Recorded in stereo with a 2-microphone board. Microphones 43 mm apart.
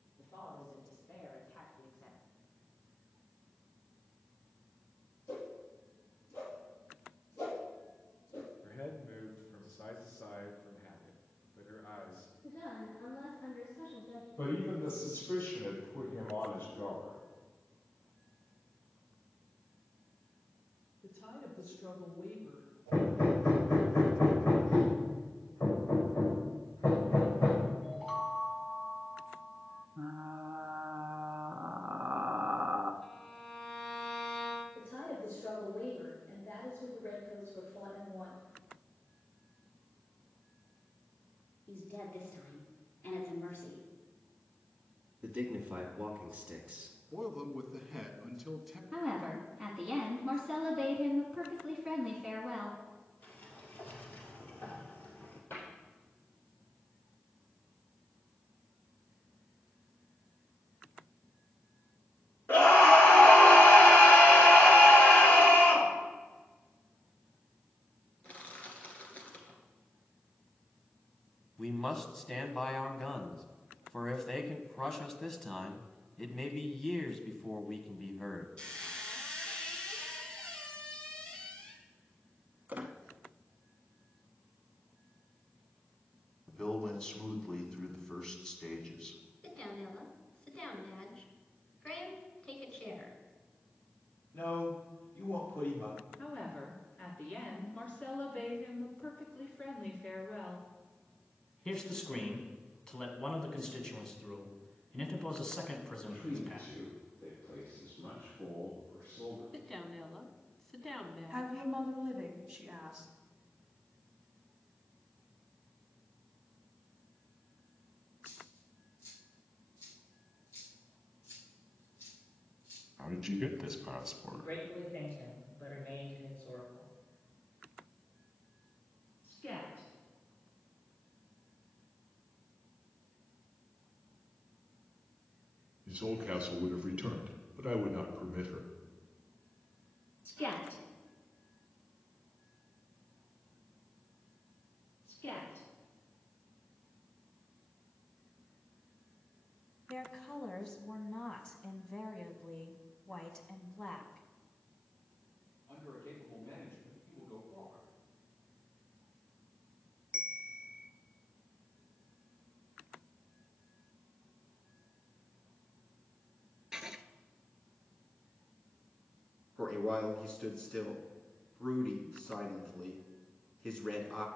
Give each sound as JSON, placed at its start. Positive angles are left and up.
{"t": 0.2, "sound": "a woman speaking", "side_deg": 65, "distance_m": 3.5}
{"t": 5.3, "sound": "a whoosh", "side_deg": 75, "distance_m": 5.5}
{"t": 8.6, "sound": "a man speaking", "side_deg": 60, "distance_m": 2.5}
{"t": 12.4, "sound": "a woman speaking", "side_deg": 65, "distance_m": 3.0}
{"t": 14.4, "sound": "a man speaking", "side_deg": 65, "distance_m": 5.5}
{"t": 21.0, "sound": "a woman speaking", "side_deg": 65, "distance_m": 3.5}
{"t": 22.9, "sound": "hammering", "side_deg": 70, "distance_m": 5.5}
{"t": 27.8, "sound": "a chime", "side_deg": 5, "distance_m": 0.7}
{"t": 30.0, "sound": "frying", "side_deg": -50, "distance_m": 0.8}
{"t": 33.0, "sound": "a violin", "side_deg": 15, "distance_m": 1.5}
{"t": 34.8, "sound": "a woman speaking", "side_deg": 55, "distance_m": 3.5}
{"t": 41.7, "sound": "a woman speaking", "side_deg": 65, "distance_m": 3.5}
{"t": 45.2, "sound": "a man speaking", "side_deg": -25, "distance_m": 1.5}
{"t": 47.1, "sound": "a man speaking", "side_deg": -5, "distance_m": 1.3}
{"t": 48.9, "sound": "a woman speaking", "side_deg": 0, "distance_m": 1.6}
{"t": 53.2, "sound": "a sliding door", "side_deg": 55, "distance_m": 2.0}
{"t": 55.5, "sound": "a cupboard door", "side_deg": 70, "distance_m": 4.0}
{"t": 62.5, "sound": "a scream", "side_deg": 55, "distance_m": 3.0}
{"t": 68.2, "sound": "crushing", "side_deg": 35, "distance_m": 1.7}
{"t": 71.6, "sound": "a man speaking", "side_deg": 10, "distance_m": 1.0}
{"t": 78.6, "sound": "a squeak", "side_deg": 30, "distance_m": 1.7}
{"t": 82.7, "sound": "a squeak", "side_deg": -45, "distance_m": 0.9}
{"t": 86.5, "sound": "a man speaking", "side_deg": 20, "distance_m": 1.7}
{"t": 89.4, "sound": "a woman speaking", "side_deg": 30, "distance_m": 2.0}
{"t": 94.3, "sound": "a man speaking", "side_deg": 65, "distance_m": 3.0}
{"t": 96.2, "sound": "a woman speaking", "side_deg": 35, "distance_m": 3.0}
{"t": 101.7, "sound": "a man speaking", "side_deg": 15, "distance_m": 1.8}
{"t": 106.1, "sound": "a man speaking", "side_deg": 80, "distance_m": 5.0}
{"t": 109.5, "sound": "a woman speaking", "side_deg": 10, "distance_m": 1.3}
{"t": 111.3, "sound": "a woman speaking", "side_deg": -10, "distance_m": 1.6}
{"t": 118.2, "sound": "a dropped coin", "side_deg": 80, "distance_m": 3.5}
{"t": 123.0, "sound": "a man speaking", "side_deg": -15, "distance_m": 1.0}
{"t": 124.3, "sound": "a man speaking", "side_deg": 55, "distance_m": 3.5}
{"t": 129.2, "sound": "a woman speaking", "side_deg": 45, "distance_m": 2.5}
{"t": 135.9, "sound": "a man speaking", "side_deg": -30, "distance_m": 1.2}
{"t": 140.2, "sound": "a woman speaking", "side_deg": 55, "distance_m": 2.5}
{"t": 145.1, "sound": "a woman speaking", "side_deg": 70, "distance_m": 3.5}
{"t": 149.9, "sound": "a woman speaking", "side_deg": 20, "distance_m": 1.0}
{"t": 155.7, "sound": "a man speaking", "side_deg": 75, "distance_m": 5.0}
{"t": 160.1, "sound": "a bell", "side_deg": -20, "distance_m": 0.8}
{"t": 166.7, "sound": "writing", "side_deg": -15, "distance_m": 0.6}
{"t": 169.6, "sound": "a man speaking", "side_deg": 15, "distance_m": 2.0}